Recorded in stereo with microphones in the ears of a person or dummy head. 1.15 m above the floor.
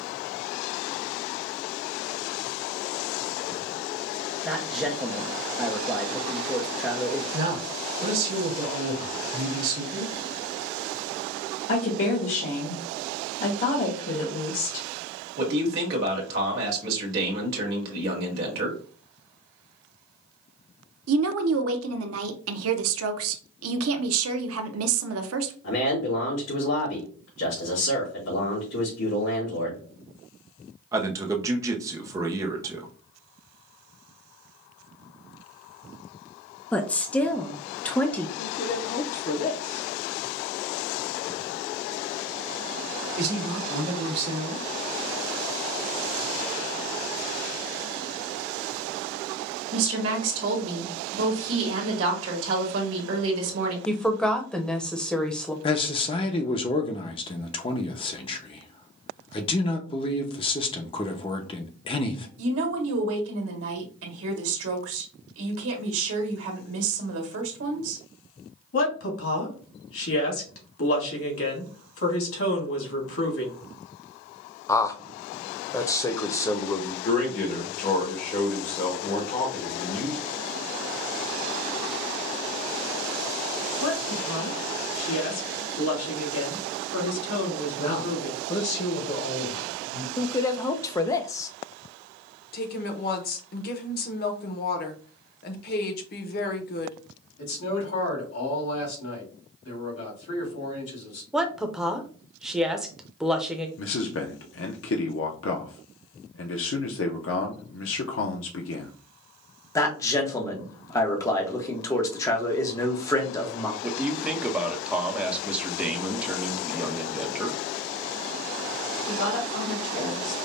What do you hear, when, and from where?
4.5 s a man speaking: 5° left (ahead or behind), 0.6 m
7.3 s a man speaking: 60° right (ahead or behind), 1.8 m
11.7 s a woman speaking: 65° left (ahead or behind), 1.4 m
15.4 s a man speaking: 50° right (ahead or behind), 1.5 m
21.1 s a woman speaking: 75° right (ahead or behind), 0.6 m
25.6 s a man speaking: 85° left, 2.5 m
30.9 s a man speaking: 15° right (ahead or behind), 0.5 m
36.7 s a woman speaking: 10° left (ahead or behind), 0.5 m
38.4 s a woman speaking: 35° left (ahead or behind), 0.5 m
43.1 s a man speaking: 50° right (ahead or behind), 1.5 m
49.7 s a woman speaking: 70° right (ahead or behind), 1.4 m
53.9 s a woman speaking: 5° left (ahead or behind), 0.6 m
55.6 s a man speaking: 35° left (ahead or behind), 0.7 m
62.4 s a woman speaking: 85° right, 1.5 m
68.7 s a woman speaking: 70° left (ahead or behind), 1.8 m
74.7 s a man speaking: 15° left (ahead or behind), 0.5 m
77.0 s a man speaking: 45° left (ahead or behind), 0.9 m
83.8 s a woman speaking: 80° left, 1.9 m
87.8 s a man speaking: 35° left (ahead or behind), 0.8 m
90.2 s a woman speaking: 20° left (ahead or behind), 0.5 m
92.5 s a woman speaking: 50° left (ahead or behind), 0.7 m
97.4 s a man speaking: 80° left, 3 m
101.3 s a woman speaking: 5° right (ahead or behind), 0.5 m
103.8 s a man speaking: 70° left (ahead or behind), 0.6 m
109.8 s a man speaking: 25° left (ahead or behind), 0.8 m
113.8 s a man speaking: 5° right (ahead or behind), 0.7 m
119.1 s a woman speaking: 80° left, 2.5 m